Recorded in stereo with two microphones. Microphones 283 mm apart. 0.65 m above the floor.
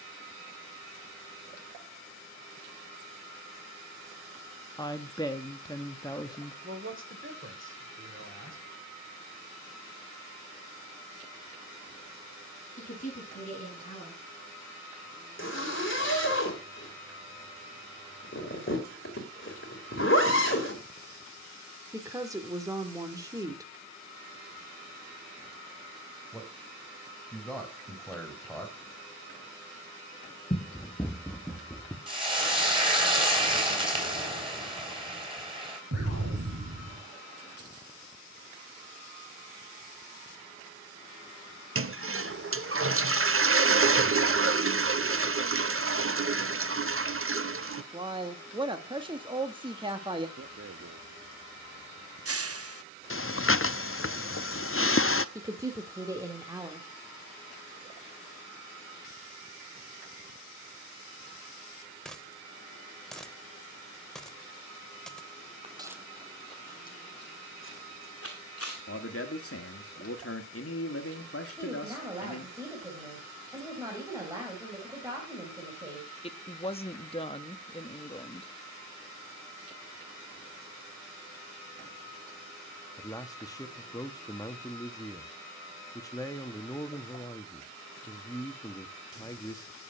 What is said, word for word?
I beg ten thousand. Well, what's the difference, Leo asked. Because people can get in power. Because it was on one sheet. What you got? Inquired Tot. Why, what a precious old sea calf I am. You could deep recruit it in an hour. While the deadly sands will turn any living flesh to dust. He is not allowed to see the prisoner, and he is not even allowed to look at the documents in the case. It wasn't done in England. At last the ship approached the mountain Lucia, which lay on the northern horizon, in view from the Tigris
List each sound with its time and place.
4.8 s a woman speaking: 15° left (ahead or behind), 1.0 m
6.6 s a man speaking: 45° right (ahead or behind), 3.5 m
12.8 s a woman speaking: 25° left (ahead or behind), 7.5 m
15.4 s a zipper: 45° left (ahead or behind), 3.5 m
21.9 s a woman speaking: 10° right (ahead or behind), 1.8 m
26.3 s a man speaking: 5° left (ahead or behind), 3 m
30.5 s running footsteps: 20° left (ahead or behind), 1.0 m; by 32.0 s 5° right (ahead or behind), 2 m
32.1 s frying: 20° right (ahead or behind), 4 m
35.9 s an explosion: 55° right (ahead or behind), 3 m
41.8 s a toilet flushing: 50° right (ahead or behind), 0.6 m
47.9 s a man speaking: 15° right (ahead or behind), 1.3 m
50.4 s a rattle: 55° right (ahead or behind), 0.6 m
53.1 s breathing: 50° left (ahead or behind), 0.6 m
55.4 s a woman speaking: 10° right (ahead or behind), 1.5 m
62.0 s a dropped coin: centre (ahead or behind), 1.2 m
65.6 s footsteps: 20° right (ahead or behind), 1.3 m; by 68.8 s 55° left (ahead or behind), 4 m
68.9 s a man speaking: 50° left (ahead or behind), 1.6 m
71.6 s a woman speaking: 10° right (ahead or behind), 4 m
76.2 s a woman speaking: 20° left (ahead or behind), 0.7 m
83.0 s a man speaking: 10° left (ahead or behind), 1.0 m